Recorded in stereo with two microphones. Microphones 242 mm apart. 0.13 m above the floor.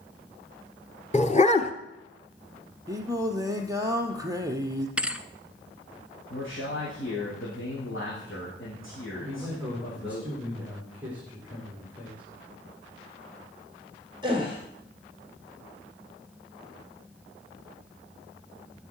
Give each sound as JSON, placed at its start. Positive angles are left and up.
{"t": 1.1, "sound": "a dog barking", "side_deg": 30, "distance_m": 1.1}
{"t": 2.9, "sound": "singing", "side_deg": -15, "distance_m": 1.6}
{"t": 5.0, "sound": "a thud", "side_deg": -5, "distance_m": 0.6}
{"t": 6.3, "sound": "a man speaking", "side_deg": 55, "distance_m": 7.0}
{"t": 9.2, "sound": "a man speaking", "side_deg": -5, "distance_m": 8.0}
{"t": 14.2, "sound": "a gasp", "side_deg": -20, "distance_m": 5.0}